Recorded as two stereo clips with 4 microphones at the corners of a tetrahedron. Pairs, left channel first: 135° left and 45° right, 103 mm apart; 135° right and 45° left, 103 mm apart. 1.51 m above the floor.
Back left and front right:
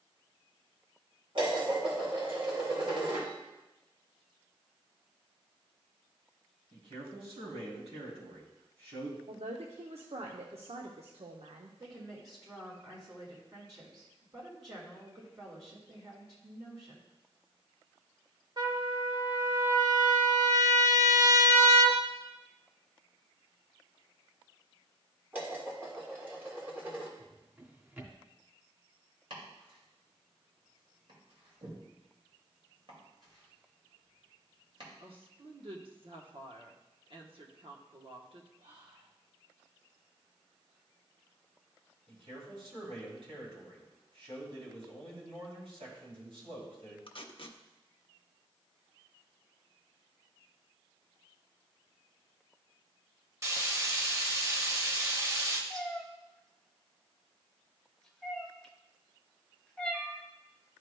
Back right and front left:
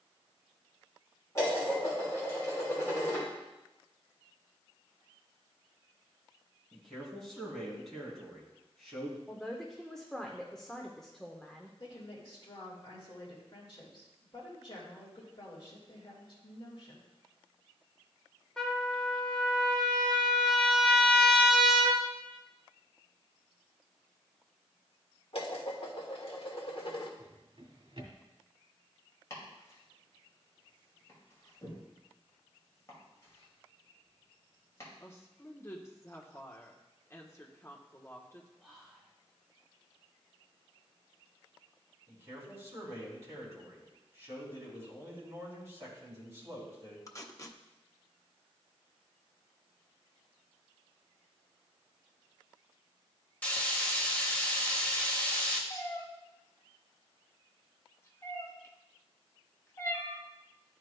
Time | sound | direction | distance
1.4 | dishes clattering | 75° right | 3.5 m
6.7 | a man speaking | 50° right | 3 m
9.3 | a man speaking | 50° right | 0.7 m
11.8 | a woman speaking | 95° right | 1.8 m
18.6 | a trumpet | 50° right | 1.6 m
25.3 | dishes clattering | 115° right | 1.5 m
27.2 | a drawer | 25° left | 2 m
29.3 | chopping | 75° right | 2.5 m
35.0 | a woman speaking | 70° right | 1.2 m
38.6 | whispering | 45° right | 1.0 m
42.1 | a man speaking | 15° right | 3 m
47.1 | tape being pulled | 170° left | 0.6 m
53.4 | frying | 70° right | 1.4 m
55.7 | a cat meowing | 150° right | 0.8 m